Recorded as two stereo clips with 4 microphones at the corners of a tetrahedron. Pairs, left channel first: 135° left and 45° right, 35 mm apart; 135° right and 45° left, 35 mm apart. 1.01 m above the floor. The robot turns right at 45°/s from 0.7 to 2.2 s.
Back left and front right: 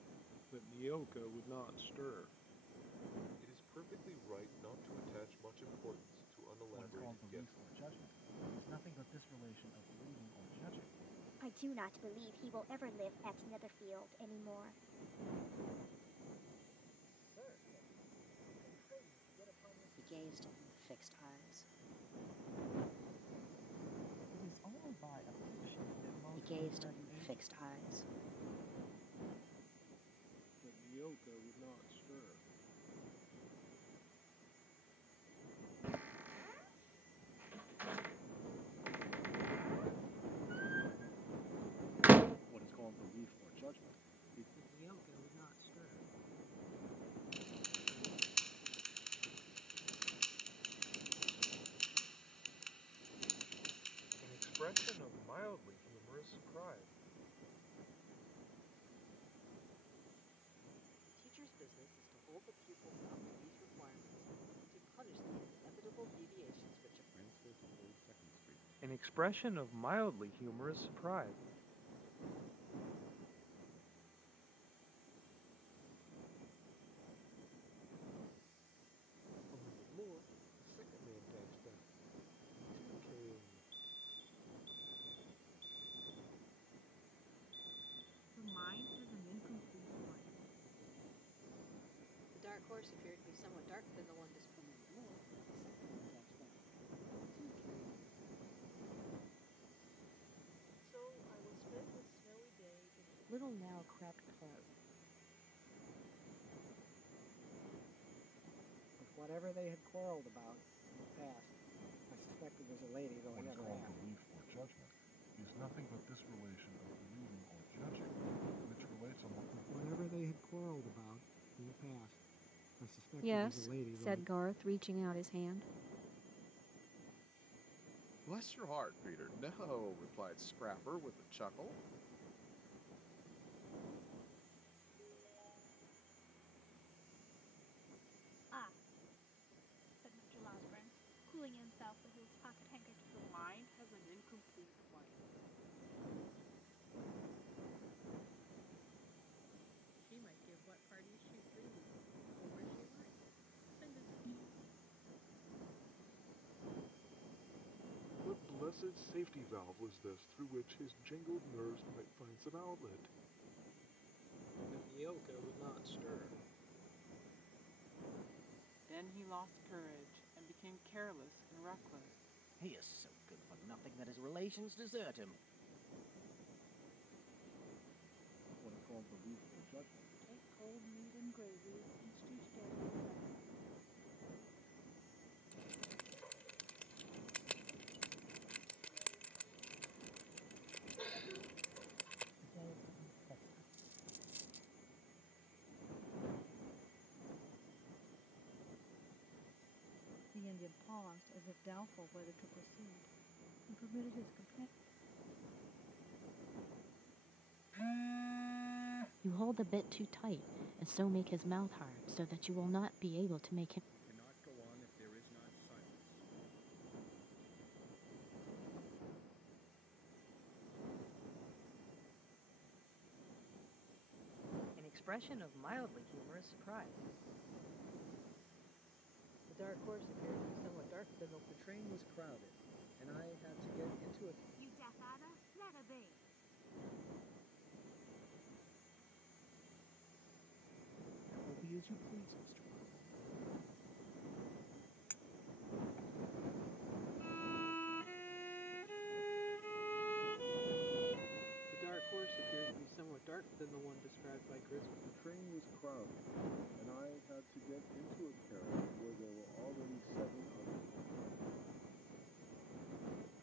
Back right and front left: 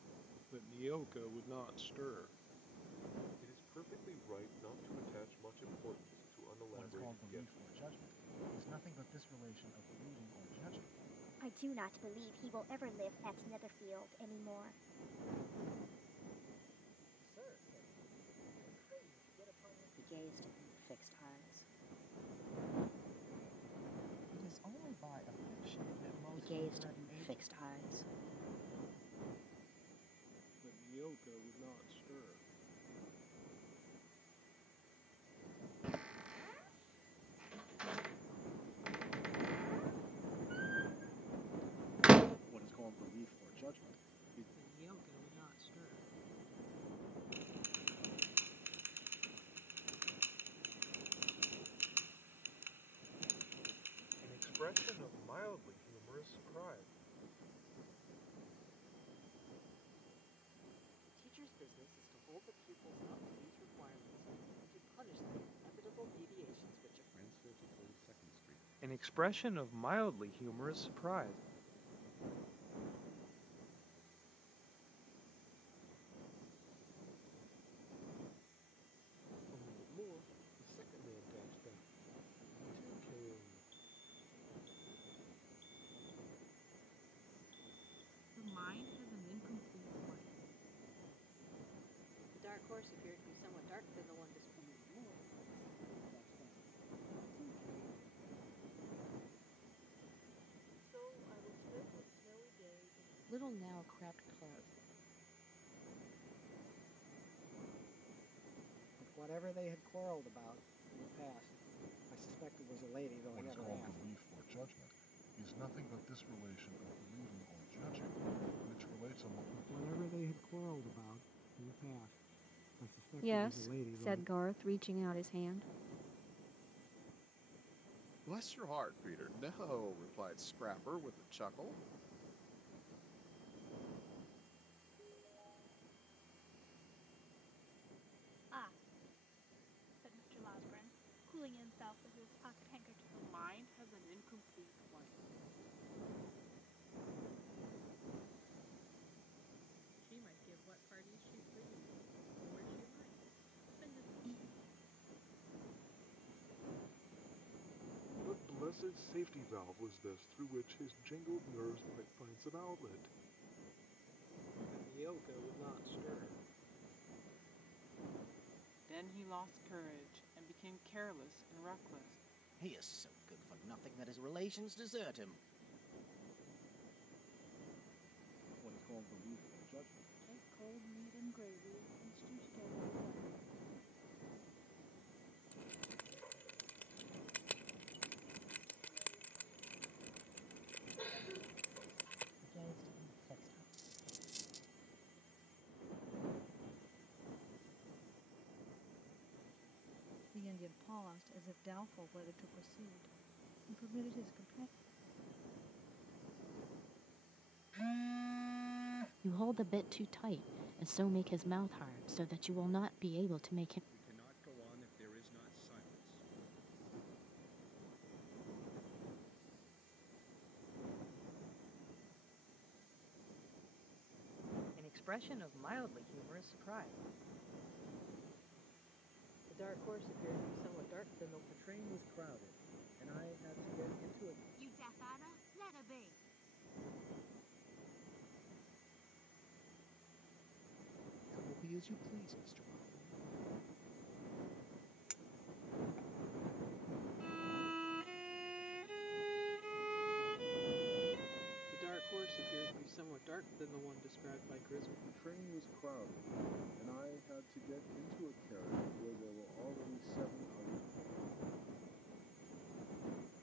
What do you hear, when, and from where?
0.5 s a man speaking: 100° left; by 2.3 s 165° left
3.4 s a man speaking: 115° right
6.7 s a man speaking: 100° left
11.4 s a woman speaking: 5° left
17.2 s a man speaking: 95° left
20.0 s a woman speaking: 130° right
24.3 s a woman speaking: 125° left
26.4 s a woman speaking: 5° left
30.6 s a man speaking: 145° left
35.8 s a door slam: 15° right
42.5 s a man speaking: 170° left
44.5 s a man speaking: 105° left
47.3 s typing on a keyboard: 55° left
54.2 s a man speaking: 175° right
61.1 s a man speaking: straight ahead
67.1 s a man speaking: 165° left
68.8 s a man speaking: 30° right
79.5 s a man speaking: 85° right
83.7 s a fire alarm: 85° left
88.4 s a woman speaking: 105° left
92.3 s a woman speaking: 15° left
94.6 s a man speaking: 125° right
100.8 s a woman speaking: 60° left
103.3 s a woman speaking: 55° right
109.0 s a man speaking: 70° right
113.3 s a man speaking: 70° right
119.5 s a man speaking: 160° right
123.2 s a woman speaking: 100° right
128.3 s a man speaking: 125° left
135.0 s a ringtone: 10° left
138.5 s a woman speaking: 95° left
143.1 s a woman speaking: 105° left
150.0 s a woman speaking: straight behind
154.2 s a snare drum: 115° left
158.2 s a man speaking: straight ahead
164.7 s a man speaking: 40° left
168.9 s a woman speaking: 15° right
172.6 s a man speaking: 25° right
178.6 s a man speaking: 40° right
180.2 s a woman speaking: straight behind
185.5 s keys jangling: 175° right
192.4 s a woman speaking: 120° left
193.7 s a dropped coin: 45° right
200.3 s a woman speaking: 120° left
207.7 s a phone buzzing: 165° left
209.2 s a woman speaking: 10° right
213.9 s a man speaking: 150° left
224.8 s a man speaking: straight ahead
229.5 s a woman speaking: 85° right
231.5 s a man speaking: 55° left
234.6 s a woman speaking: 145° left
241.3 s a man speaking: 155° left
245.1 s a clink: 115° left
247.2 s a violin: 110° left
251.7 s a woman speaking: 110° left
255.1 s a man speaking: 135° left